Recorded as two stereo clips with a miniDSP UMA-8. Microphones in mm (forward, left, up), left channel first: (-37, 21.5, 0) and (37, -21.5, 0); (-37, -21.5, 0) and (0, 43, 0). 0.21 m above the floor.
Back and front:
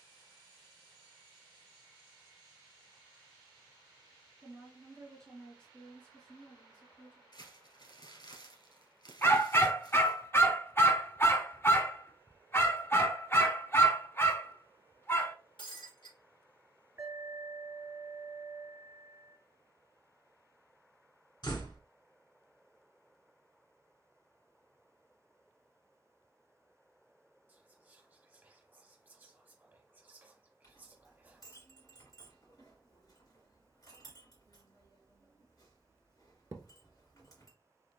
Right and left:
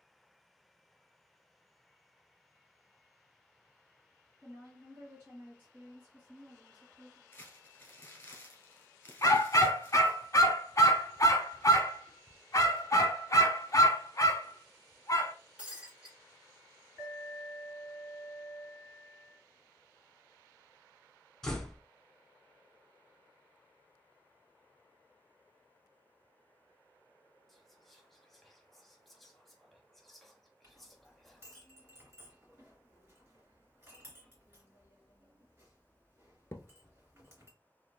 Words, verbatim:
The now number which I might experience was new again so quickly.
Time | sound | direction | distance
4.4 | a woman speaking | 35° left | 1.7 m
7.3 | crumpling | straight behind | 1.3 m
9.2 | a dog barking | 155° right | 0.6 m
15.6 | breaking glass | 135° left | 1.3 m
17.0 | an alarm | 10° left | 2 m
21.4 | a door slam | 160° left | 1.1 m
27.5 | whispering | 35° right | 0.9 m
30.6 | a clink | 115° left | 2.5 m
36.5 | a thud | 70° right | 0.6 m